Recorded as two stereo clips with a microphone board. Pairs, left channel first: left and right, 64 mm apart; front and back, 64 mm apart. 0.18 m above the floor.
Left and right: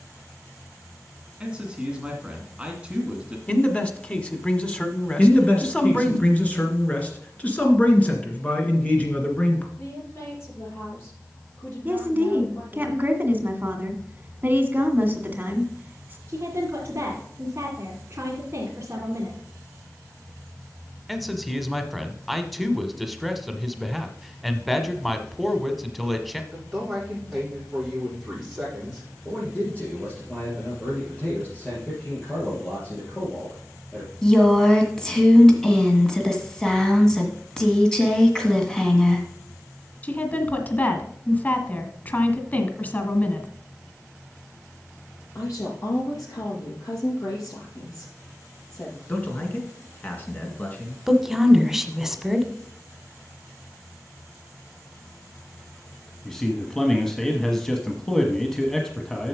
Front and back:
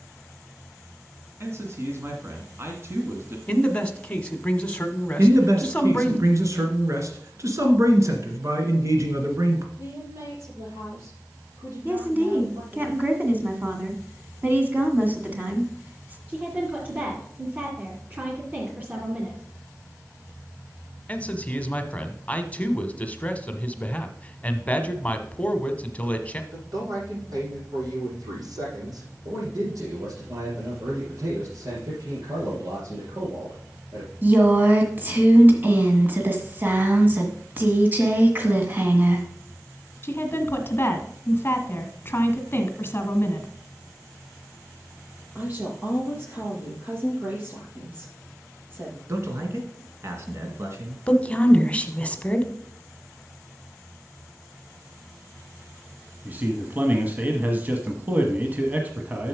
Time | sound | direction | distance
1.4 | a man speaking | 155° right | 1.9 m
3.5 | a man speaking | 45° left | 1.2 m
5.2 | a man speaking | 155° left | 2 m
9.8 | a woman speaking | 140° left | 6.5 m
11.8 | a woman speaking | 135° right | 2.0 m
16.3 | a woman speaking | 125° right | 2.5 m
21.1 | a man speaking | straight ahead | 1.0 m
26.5 | a man speaking | straight behind | 6.5 m
29.2 | a man speaking | 155° left | 4 m
34.2 | a woman speaking | 160° left | 1.6 m
40.0 | a woman speaking | 40° left | 1.6 m
45.4 | a woman speaking | 125° left | 6 m
49.1 | a man speaking | 150° left | 2.5 m
51.1 | a woman speaking | 15° right | 1.0 m
56.2 | a man speaking | 165° left | 1.1 m